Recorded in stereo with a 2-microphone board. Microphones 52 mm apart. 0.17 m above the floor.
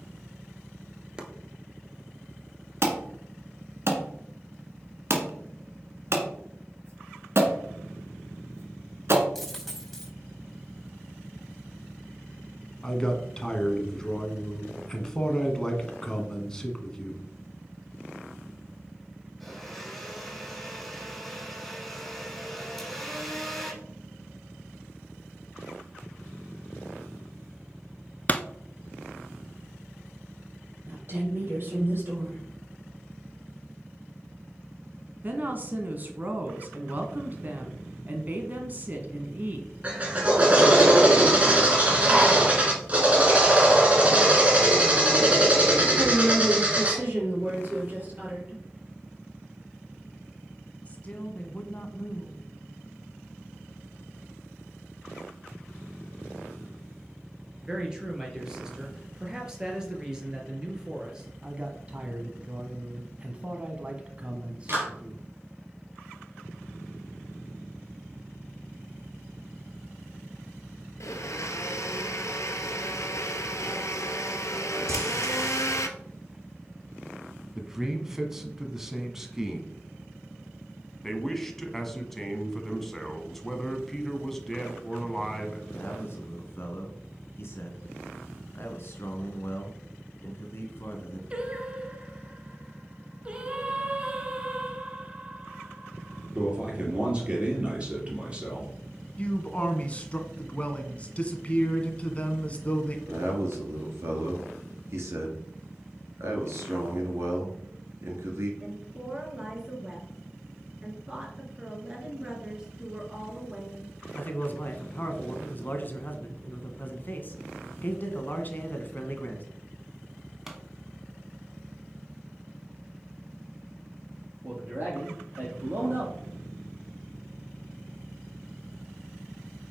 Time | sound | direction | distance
1.2 | chopping | 15° right (ahead or behind) | 1.3 m
2.8 | an alarm | 55° right (ahead or behind) | 1.8 m
9.3 | a dropped coin | 5° left (ahead or behind) | 5 m
12.8 | a man speaking | 10° left (ahead or behind) | 1.7 m
19.4 | a blender | centre (ahead or behind) | 5.5 m
28.3 | a pop | 25° left (ahead or behind) | 0.7 m
30.9 | a woman speaking | 45° right (ahead or behind) | 5.5 m
35.2 | a woman speaking | 35° right (ahead or behind) | 1.4 m
39.8 | a drill | 25° right (ahead or behind) | 2.5 m
46.0 | a woman speaking | 30° right (ahead or behind) | 3.5 m
50.9 | a woman speaking | 30° left (ahead or behind) | 1.7 m
57.6 | a man speaking | 10° right (ahead or behind) | 3 m
61.4 | a man speaking | 20° right (ahead or behind) | 1.1 m
64.7 | a clap | 45° right (ahead or behind) | 4.5 m
71.0 | a blender | 75° left (ahead or behind) | 1.3 m
74.9 | frying | 75° right (ahead or behind) | 2.5 m
77.5 | a man speaking | 10° right (ahead or behind) | 1.5 m
81.0 | a man speaking | 5° left (ahead or behind) | 1.4 m
85.7 | a man speaking | 50° left (ahead or behind) | 2.5 m
91.3 | singing | 25° right (ahead or behind) | 1.2 m
96.3 | a man speaking | 25° right (ahead or behind) | 4 m
99.2 | a man speaking | 25° left (ahead or behind) | 1.6 m
103.1 | a man speaking | 60° right (ahead or behind) | 3 m
108.6 | a woman speaking | 20° right (ahead or behind) | 3 m
114.2 | a man speaking | 35° left (ahead or behind) | 1.5 m
120.5 | a pop | 10° right (ahead or behind) | 1.7 m
124.4 | a man speaking | 35° right (ahead or behind) | 5.5 m